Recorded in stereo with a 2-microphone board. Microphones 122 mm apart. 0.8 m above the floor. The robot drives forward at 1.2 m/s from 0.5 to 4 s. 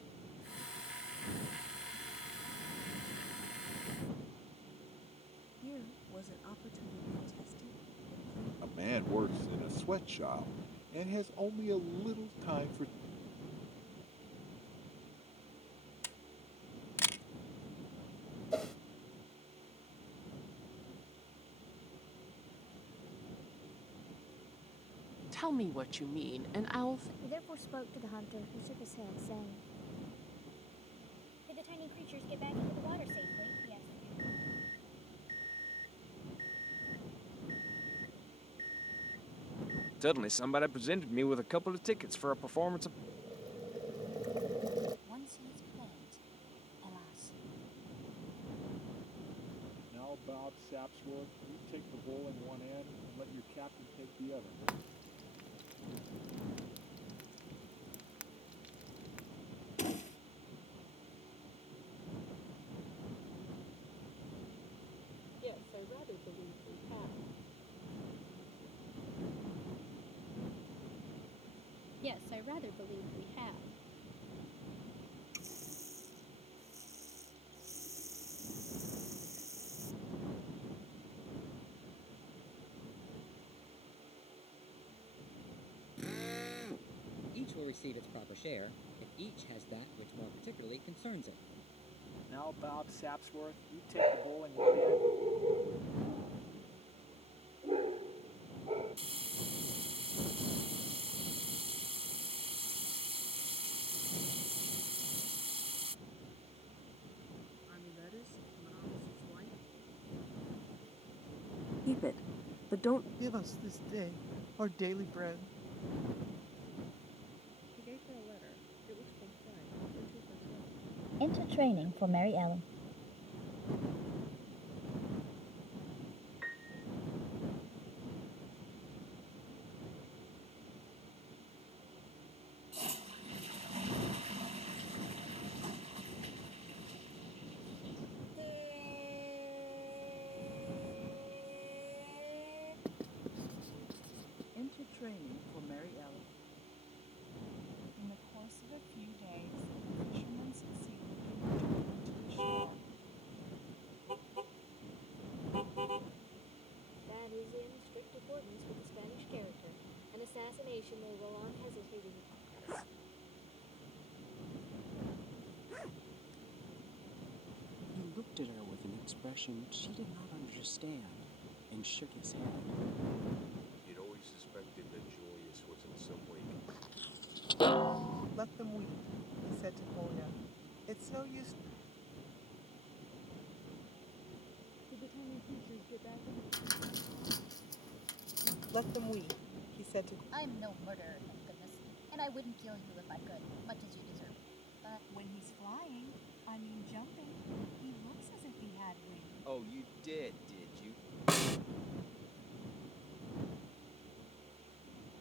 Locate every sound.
5.6 s a woman speaking: 25° left (ahead or behind)
8.6 s a man speaking: 65° right (ahead or behind)
16.0 s a camera shutter: 20° left (ahead or behind)
18.5 s a whoosh: 5° left (ahead or behind)
25.3 s a woman speaking: centre (ahead or behind)
27.2 s a woman speaking: 20° left (ahead or behind)
31.5 s a woman speaking: 70° right (ahead or behind)
33.1 s an alarm clock: 65° right (ahead or behind)
40.0 s a man speaking: 5° left (ahead or behind)
43.0 s boiling: 35° right (ahead or behind)
45.1 s a woman speaking: 35° right (ahead or behind)
49.9 s a man speaking: 60° right (ahead or behind)
54.7 s frying: 10° right (ahead or behind)
59.8 s a door slam: 80° left
65.4 s a woman speaking: 55° left (ahead or behind)
72.0 s a woman speaking: 65° right (ahead or behind)
75.3 s a running tap: 25° right (ahead or behind)
86.0 s a drill: 5° left (ahead or behind)
87.3 s a man speaking: 55° left (ahead or behind)
92.3 s a man speaking: 25° left (ahead or behind)
94.0 s a dog barking: 55° right (ahead or behind)
99.0 s frying: 55° right (ahead or behind)
107.7 s a woman speaking: 20° right (ahead or behind)
111.9 s a woman speaking: 20° left (ahead or behind)
113.2 s a man speaking: 30° right (ahead or behind)
117.8 s a woman speaking: 15° right (ahead or behind)
121.2 s a woman speaking: 80° right
126.4 s a piano: 5° right (ahead or behind)
132.7 s a toilet flushing: 65° right (ahead or behind)
138.3 s a shout: 55° right (ahead or behind)
142.8 s writing: 15° right (ahead or behind)
144.6 s a woman speaking: 25° left (ahead or behind)
148.0 s a woman speaking: 65° right (ahead or behind)
152.4 s a car horn: 65° right (ahead or behind)
157.1 s a woman speaking: 60° right (ahead or behind)
162.3 s a zipper: 5° left (ahead or behind)
167.9 s a woman speaking: 45° right (ahead or behind)
173.8 s a man speaking: 10° left (ahead or behind)
176.7 s footsteps: 5° left (ahead or behind); by 178.3 s 40° left (ahead or behind)
178.4 s a woman speaking: 30° right (ahead or behind)
181.6 s breathing: 10° right (ahead or behind)
184.9 s a woman speaking: 35° left (ahead or behind)
186.5 s a squeak: 30° left (ahead or behind)
188.7 s a woman speaking: 60° left (ahead or behind)
190.3 s a woman speaking: 30° right (ahead or behind)
195.1 s a woman speaking: 85° left
199.4 s a man speaking: centre (ahead or behind)
201.3 s a snare drum: centre (ahead or behind)